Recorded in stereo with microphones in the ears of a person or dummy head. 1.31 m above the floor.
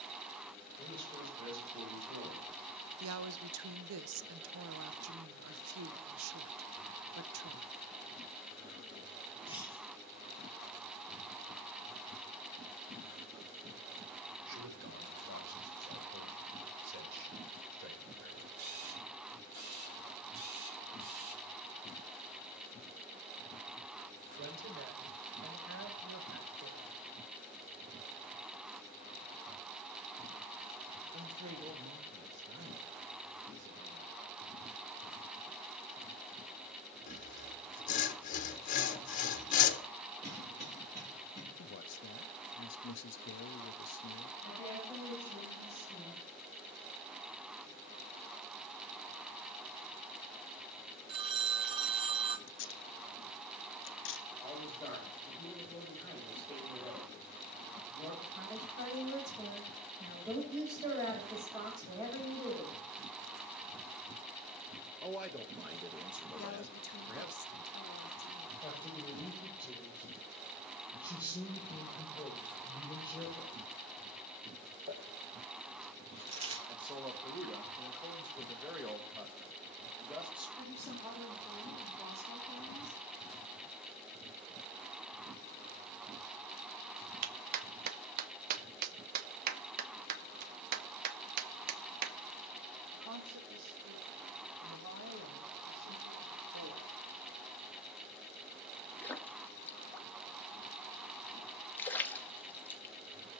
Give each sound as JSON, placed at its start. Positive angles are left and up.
{"t": 0.8, "sound": "a man speaking", "side_deg": -30, "distance_m": 7.0}
{"t": 3.0, "sound": "a woman speaking", "side_deg": -85, "distance_m": 0.6}
{"t": 9.5, "sound": "a clunk", "side_deg": 25, "distance_m": 4.5}
{"t": 14.4, "sound": "a man speaking", "side_deg": -70, "distance_m": 4.5}
{"t": 18.6, "sound": "a camera shutter", "side_deg": -50, "distance_m": 4.5}
{"t": 24.4, "sound": "a woman speaking", "side_deg": -80, "distance_m": 5.0}
{"t": 31.1, "sound": "a man speaking", "side_deg": -40, "distance_m": 1.4}
{"t": 37.1, "sound": "sawing", "side_deg": 45, "distance_m": 0.9}
{"t": 40.2, "sound": "a cough", "side_deg": -20, "distance_m": 7.0}
{"t": 41.6, "sound": "a man speaking", "side_deg": 65, "distance_m": 0.6}
{"t": 44.4, "sound": "a woman speaking", "side_deg": 10, "distance_m": 8.0}
{"t": 51.1, "sound": "a phone ringing", "side_deg": -30, "distance_m": 1.1}
{"t": 52.5, "sound": "tape being pulled", "side_deg": 65, "distance_m": 1.1}
{"t": 54.4, "sound": "a man speaking", "side_deg": 15, "distance_m": 8.5}
{"t": 58.4, "sound": "a woman speaking", "side_deg": -25, "distance_m": 8.0}
{"t": 65.0, "sound": "a man speaking", "side_deg": 0, "distance_m": 0.7}
{"t": 66.3, "sound": "a woman speaking", "side_deg": 55, "distance_m": 0.8}
{"t": 68.6, "sound": "a man speaking", "side_deg": 20, "distance_m": 7.0}
{"t": 74.9, "sound": "crumpling", "side_deg": -35, "distance_m": 2.0}
{"t": 76.7, "sound": "a man speaking", "side_deg": -10, "distance_m": 2.0}
{"t": 80.6, "sound": "a woman speaking", "side_deg": -15, "distance_m": 3.0}
{"t": 87.2, "sound": "a clap", "side_deg": -45, "distance_m": 1.0}
{"t": 92.9, "sound": "a woman speaking", "side_deg": -75, "distance_m": 1.8}
{"t": 99.0, "sound": "a splash", "side_deg": 15, "distance_m": 0.8}